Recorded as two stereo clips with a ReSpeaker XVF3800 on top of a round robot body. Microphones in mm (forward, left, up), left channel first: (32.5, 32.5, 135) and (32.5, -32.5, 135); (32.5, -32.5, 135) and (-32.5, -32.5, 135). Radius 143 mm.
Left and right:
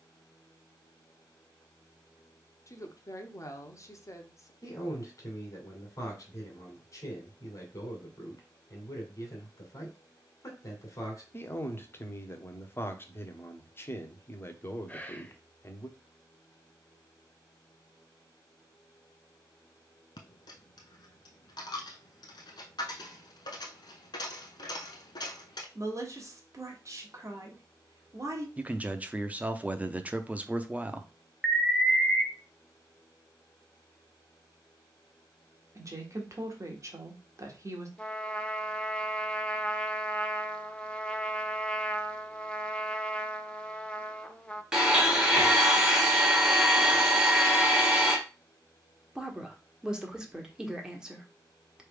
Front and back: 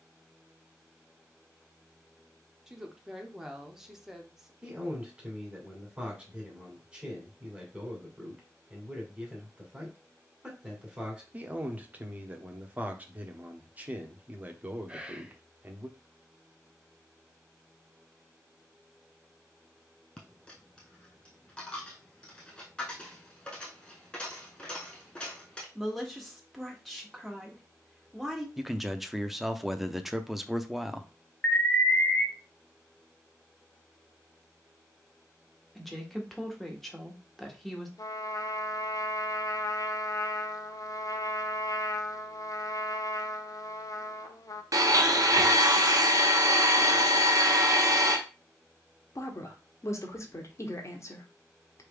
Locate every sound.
2.7 s a woman speaking: 100° left, 1.1 m
4.6 s a man speaking: 110° left, 2.5 m
11.3 s a man speaking: 125° left, 1.1 m
14.9 s whispering: 125° left, 1.1 m
20.2 s a dropped coin: 80° left, 0.6 m
25.8 s a woman speaking: 90° right, 1.6 m
28.6 s a man speaking: 100° right, 0.8 m
31.4 s an alarm: 5° right, 1.5 m
35.8 s a woman speaking: 85° right, 1.6 m
38.0 s a trumpet: 15° left, 0.8 m
44.7 s a blender: 170° right, 1.5 m
49.1 s a woman speaking: 15° right, 1.4 m